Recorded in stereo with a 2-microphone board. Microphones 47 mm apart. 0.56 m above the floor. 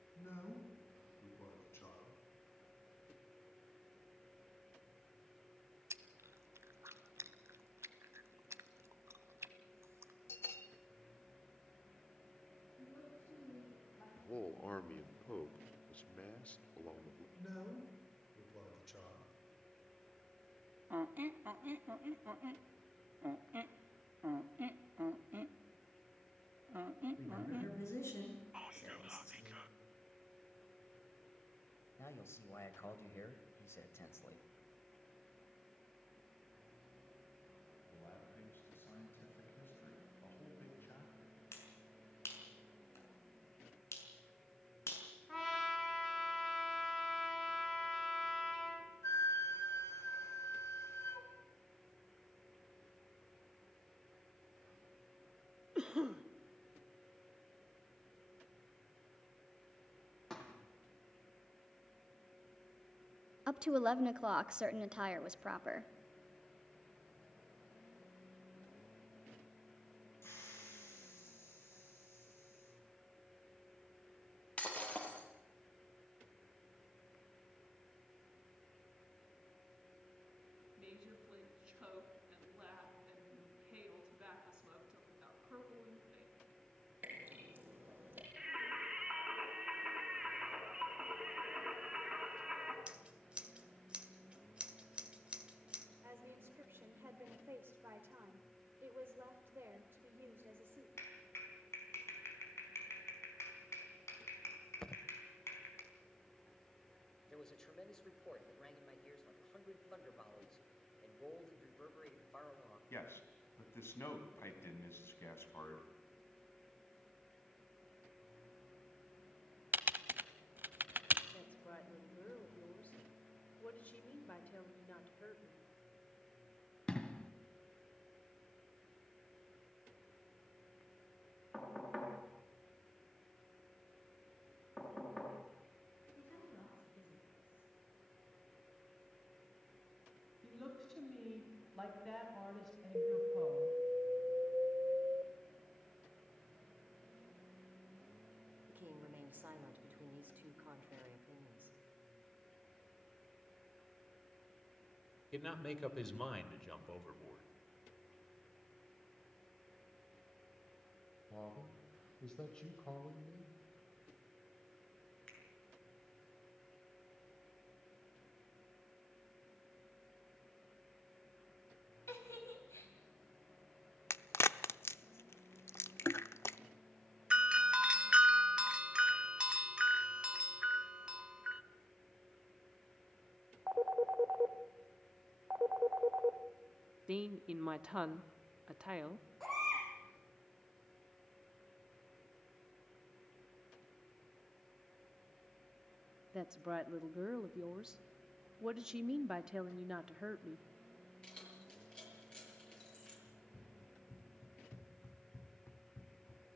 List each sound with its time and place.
0.1 s a man speaking: 60° left (ahead or behind), 7 m
5.9 s chewing: 75° right (ahead or behind), 1.0 m
10.3 s a bell: 60° left (ahead or behind), 1.3 m
12.8 s a woman speaking: 35° left (ahead or behind), 6 m
14.2 s a man speaking: 30° left (ahead or behind), 1.2 m
17.4 s a man speaking: 5° left (ahead or behind), 7.5 m
20.9 s a squeak: 45° right (ahead or behind), 0.7 m
27.2 s a man speaking: 80° left, 7.5 m
28.5 s whispering: 20° right (ahead or behind), 0.6 m
32.0 s a man speaking: 65° left (ahead or behind), 2 m
37.9 s a man speaking: 50° left (ahead or behind), 4 m
41.5 s a finger snap: 70° left (ahead or behind), 6 m
45.3 s a trumpet: 5° left (ahead or behind), 5 m
49.0 s a flute: 75° left (ahead or behind), 3 m
55.8 s a cough: 15° right (ahead or behind), 0.9 m
60.3 s a thud: 10° left (ahead or behind), 4.5 m
63.5 s a woman speaking: 20° right (ahead or behind), 0.7 m
70.2 s a hiss: 65° left (ahead or behind), 7.5 m
74.6 s breaking glass: 25° left (ahead or behind), 4.5 m
80.8 s a woman speaking: 15° right (ahead or behind), 6 m
87.0 s dripping: 40° right (ahead or behind), 5.5 m
88.4 s singing: 5° right (ahead or behind), 4.5 m
92.9 s scissors: 25° right (ahead or behind), 2 m
96.0 s a woman speaking: 50° right (ahead or behind), 2.0 m
101.0 s a clap: 70° left (ahead or behind), 5 m
104.8 s a thud: 15° left (ahead or behind), 0.7 m
107.3 s a man speaking: 10° left (ahead or behind), 3 m
112.9 s a man speaking: 65° left (ahead or behind), 3.5 m
119.7 s typing on a keyboard: 45° right (ahead or behind), 0.9 m
121.3 s a woman speaking: 35° left (ahead or behind), 2.5 m
126.9 s an explosion: 20° left (ahead or behind), 1.2 m
131.5 s knocking: 10° left (ahead or behind), 6.5 m
136.2 s a woman speaking: 45° left (ahead or behind), 10 m
140.4 s a woman speaking: 5° left (ahead or behind), 4 m
142.9 s an alarm: 35° right (ahead or behind), 1.6 m
148.7 s a woman speaking: 40° right (ahead or behind), 2 m
155.3 s a man speaking: 5° left (ahead or behind), 2.5 m
161.3 s a man speaking: 20° left (ahead or behind), 2 m
165.3 s a finger snap: 25° left (ahead or behind), 6 m
172.1 s a giggle: 70° left (ahead or behind), 4 m
174.1 s a crack: 65° left (ahead or behind), 0.6 m
177.3 s a doorbell: 25° right (ahead or behind), 1.0 m
183.7 s a phone ringing: 40° right (ahead or behind), 1.6 m
187.1 s a woman speaking: 25° right (ahead or behind), 0.6 m
189.4 s a baby crying: 5° left (ahead or behind), 8.5 m
196.3 s a woman speaking: 15° right (ahead or behind), 0.6 m
201.2 s keys jangling: 20° left (ahead or behind), 6 m
203.3 s running footsteps: 85° left, 6.5 m; by 206.5 s 60° left (ahead or behind), 2.5 m